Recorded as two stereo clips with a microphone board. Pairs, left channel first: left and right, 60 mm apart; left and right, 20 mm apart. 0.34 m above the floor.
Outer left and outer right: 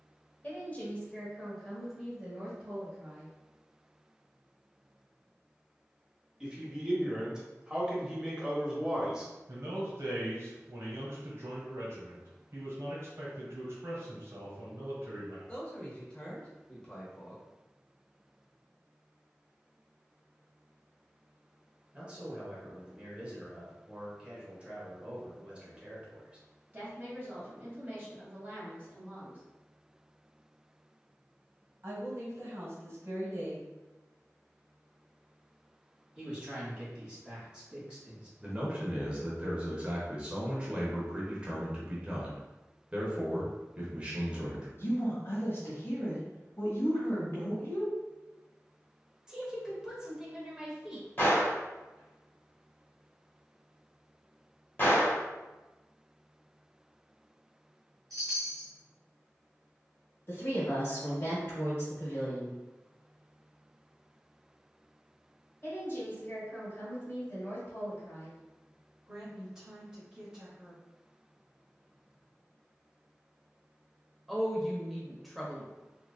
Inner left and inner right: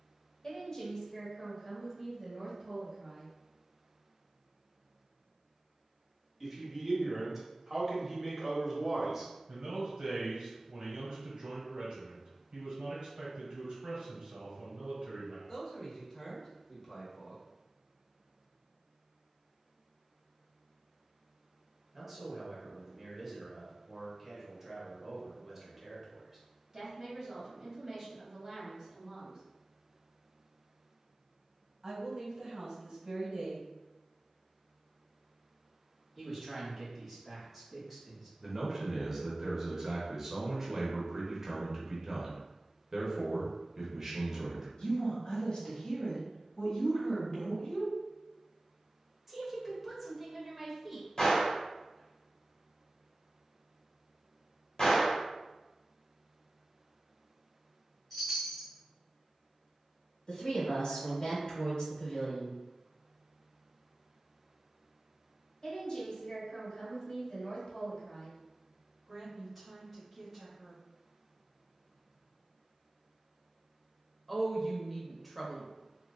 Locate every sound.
0.4 s a woman speaking: 30° left (ahead or behind), 1.1 m; by 3.4 s 25° right (ahead or behind), 1.7 m
6.4 s a man speaking: 15° right (ahead or behind), 1.1 m
9.5 s a man speaking: 55° right (ahead or behind), 1.6 m
15.5 s a man speaking: 20° left (ahead or behind), 1.1 m
21.9 s a man speaking: 20° right (ahead or behind), 1.0 m
26.7 s a woman speaking: 30° right (ahead or behind), 2.0 m
31.8 s a woman speaking: 50° right (ahead or behind), 2.0 m
36.1 s a man speaking: 15° right (ahead or behind), 1.9 m
38.4 s a man speaking: 20° right (ahead or behind), 0.8 m
44.8 s a woman speaking: 45° left (ahead or behind), 1.4 m
49.3 s a woman speaking: 15° right (ahead or behind), 0.9 m
51.2 s a gunshot: 35° left (ahead or behind), 1.7 m
58.1 s a chime: 5° left (ahead or behind), 1.9 m
60.3 s a woman speaking: 40° left (ahead or behind), 1.2 m
65.6 s a woman speaking: 40° left (ahead or behind), 1.8 m
69.1 s a woman speaking: 10° right (ahead or behind), 1.9 m
74.3 s a woman speaking: centre (ahead or behind), 1.0 m